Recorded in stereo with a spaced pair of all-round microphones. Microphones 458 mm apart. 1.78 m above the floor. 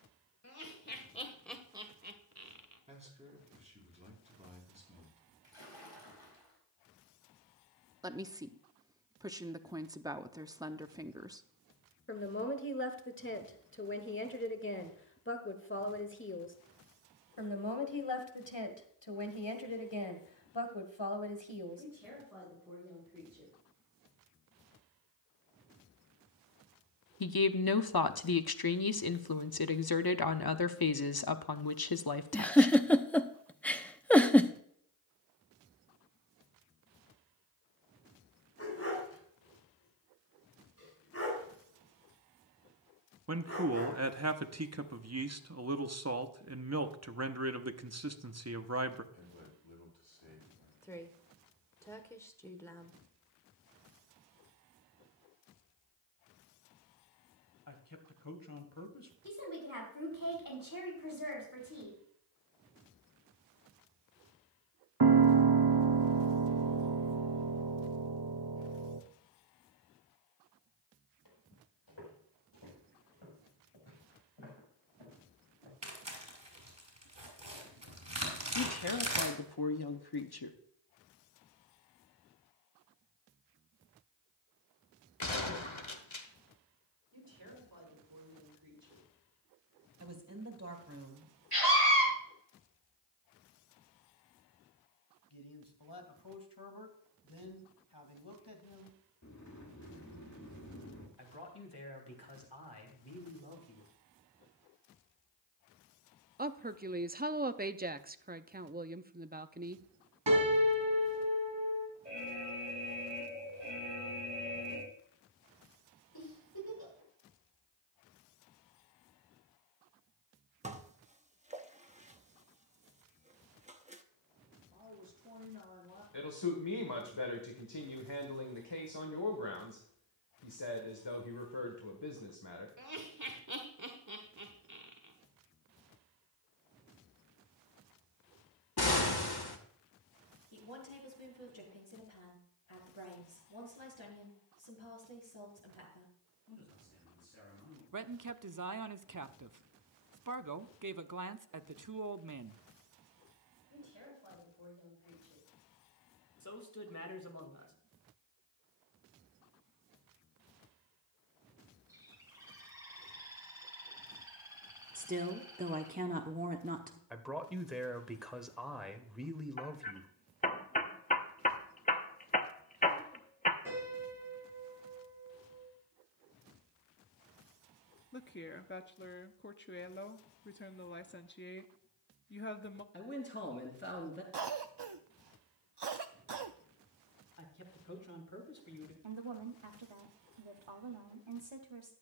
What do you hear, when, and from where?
0.4 s laughter: 35° left (ahead or behind), 2 m; by 2.8 s 45° right (ahead or behind), 1.9 m
2.9 s a man speaking: 15° right (ahead or behind), 4.5 m
5.4 s a splash: 70° left (ahead or behind), 4 m
8.0 s a woman speaking: 10° right (ahead or behind), 0.7 m
12.1 s a woman speaking: 25° left (ahead or behind), 1.2 m
17.4 s a woman speaking: 65° left (ahead or behind), 1.7 m
21.8 s a woman speaking: 5° right (ahead or behind), 6.5 m
27.2 s a woman speaking: 55° left (ahead or behind), 0.7 m
32.3 s a giggle: 5° left (ahead or behind), 0.6 m
38.6 s a dog barking: 30° left (ahead or behind), 4.5 m
43.3 s a man speaking: 35° right (ahead or behind), 0.9 m
49.1 s a man speaking: 85° left, 7.5 m
50.8 s a woman speaking: 5° left (ahead or behind), 1.3 m
57.7 s a man speaking: 45° left (ahead or behind), 1.8 m
59.2 s a woman speaking: 45° left (ahead or behind), 3.5 m
65.0 s a piano: 55° right (ahead or behind), 0.9 m
71.2 s footsteps: 60° left (ahead or behind), 4 m; by 75.7 s 75° left (ahead or behind), 7 m
75.8 s tearing paper: 65° right (ahead or behind), 4.5 m
78.5 s a woman speaking: 55° left (ahead or behind), 0.9 m
85.2 s a gunshot: 85° left, 1.3 m
87.1 s a woman speaking: 50° right (ahead or behind), 6 m
90.0 s a woman speaking: 30° right (ahead or behind), 1.9 m
91.5 s a scream: 50° left (ahead or behind), 7 m
95.3 s a man speaking: 60° left (ahead or behind), 2.5 m
99.2 s a sliding door: 40° left (ahead or behind), 2 m
101.2 s a man speaking: 60° left (ahead or behind), 3 m
106.4 s a woman speaking: 20° right (ahead or behind), 0.5 m
110.3 s a piano: 70° right (ahead or behind), 4 m
112.0 s an alarm: 75° left (ahead or behind), 5 m
116.1 s a giggle: 50° left (ahead or behind), 6.5 m
120.6 s dishes clattering: 15° right (ahead or behind), 0.8 m
124.7 s a woman speaking: 20° right (ahead or behind), 5 m
126.1 s a man speaking: 60° left (ahead or behind), 1.6 m
132.8 s laughter: 40° right (ahead or behind), 1.3 m
138.8 s an explosion: 55° left (ahead or behind), 1.3 m
140.5 s a woman speaking: 75° left (ahead or behind), 5.5 m
146.5 s a man speaking: 30° left (ahead or behind), 6.5 m
147.9 s a man speaking: 45° right (ahead or behind), 0.6 m
153.7 s a woman speaking: 75° left (ahead or behind), 6.5 m
156.4 s a man speaking: 40° left (ahead or behind), 2.5 m
161.9 s a bird: 5° right (ahead or behind), 3 m
164.9 s a woman speaking: 20° right (ahead or behind), 1.0 m
167.1 s a man speaking: centre (ahead or behind), 1.0 m
169.6 s hammering: 15° left (ahead or behind), 0.8 m
173.7 s a piano: 5° right (ahead or behind), 7 m
178.1 s a woman speaking: 25° left (ahead or behind), 0.7 m
182.9 s a man speaking: 25° left (ahead or behind), 3 m
184.3 s a cough: 60° right (ahead or behind), 0.5 m
187.4 s a man speaking: 40° left (ahead or behind), 3 m
189.0 s a woman speaking: 80° right, 1.0 m